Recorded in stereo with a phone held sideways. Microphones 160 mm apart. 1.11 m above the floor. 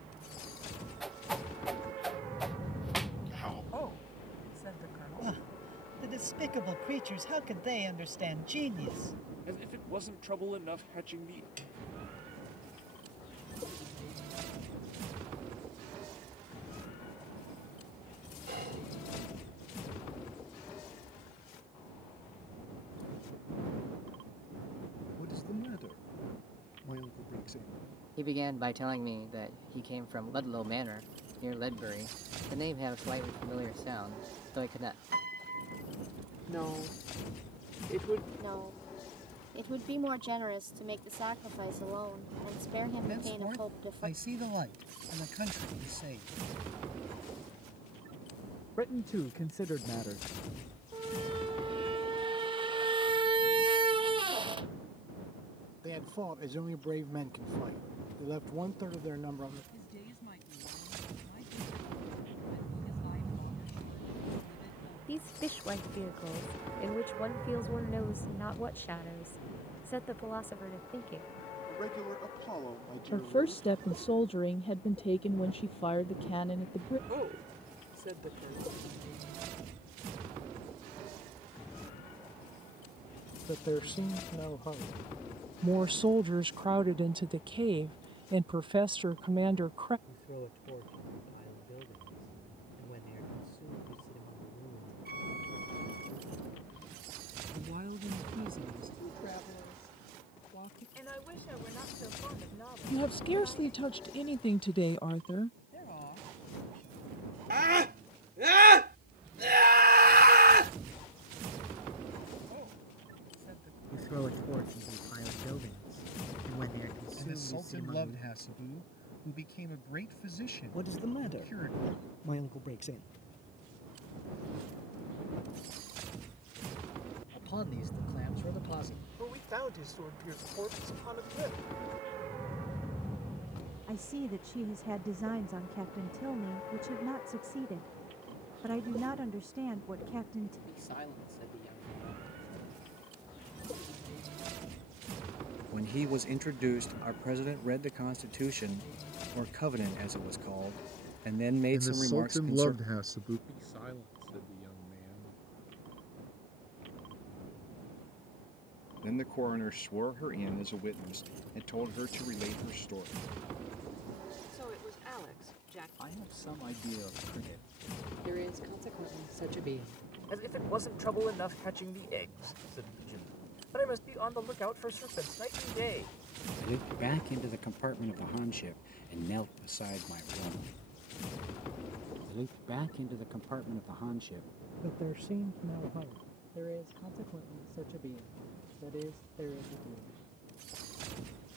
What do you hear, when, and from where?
1.0 s a whoosh: centre (ahead or behind)
3.7 s a woman speaking: 20° left (ahead or behind)
5.2 s a man speaking: 55° right (ahead or behind)
9.5 s a man speaking: 55° right (ahead or behind)
11.6 s a snare drum: 60° right (ahead or behind)
18.5 s whispering: 80° right
25.2 s a man speaking: 70° left (ahead or behind)
28.2 s a man speaking: 25° right (ahead or behind)
35.1 s a piano: 75° right (ahead or behind)
36.5 s a woman speaking: centre (ahead or behind)
38.4 s a woman speaking: 30° right (ahead or behind)
43.1 s a man speaking: 70° right (ahead or behind)
48.8 s a man speaking: 20° left (ahead or behind)
50.9 s a squeak: 30° right (ahead or behind)
55.8 s a man speaking: 25° right (ahead or behind)
59.7 s a woman speaking: 85° left
65.1 s a woman speaking: 10° left (ahead or behind)
71.7 s a man speaking: 30° left (ahead or behind)
73.1 s a woman speaking: 35° left (ahead or behind)
77.1 s a woman speaking: 65° right (ahead or behind)
83.5 s a man speaking: 30° left (ahead or behind)
85.6 s a woman speaking: 30° right (ahead or behind)
90.1 s a man speaking: 70° left (ahead or behind)
95.0 s a violin: 75° right (ahead or behind)
97.5 s a woman speaking: 65° right (ahead or behind)
99.0 s a woman speaking: 80° left
101.0 s a woman speaking: 10° left (ahead or behind)
102.9 s a woman speaking: 35° left (ahead or behind)
105.7 s a woman speaking: 65° left (ahead or behind)
107.5 s a scream: 80° right
112.5 s a woman speaking: 70° right (ahead or behind)
113.9 s a man speaking: 20° left (ahead or behind)
117.2 s a man speaking: 85° left
120.7 s a man speaking: 45° left (ahead or behind)
127.3 s a man speaking: 75° left (ahead or behind)
129.2 s a man speaking: 20° right (ahead or behind)
133.9 s a woman speaking: 15° right (ahead or behind)
140.7 s a man speaking: 65° left (ahead or behind)
145.7 s a man speaking: 70° right (ahead or behind)
151.7 s a man speaking: 20° right (ahead or behind)
153.5 s a man speaking: centre (ahead or behind)
159.0 s a man speaking: 65° left (ahead or behind)
164.5 s a woman speaking: 5° left (ahead or behind)
166.0 s a man speaking: 25° left (ahead or behind)
168.2 s a man speaking: 80° right
170.3 s a man speaking: 20° left (ahead or behind)
176.6 s a man speaking: 65° left (ahead or behind)
182.3 s a man speaking: 30° right (ahead or behind)
184.8 s a man speaking: 55° right (ahead or behind)
186.5 s a man speaking: 20° right (ahead or behind)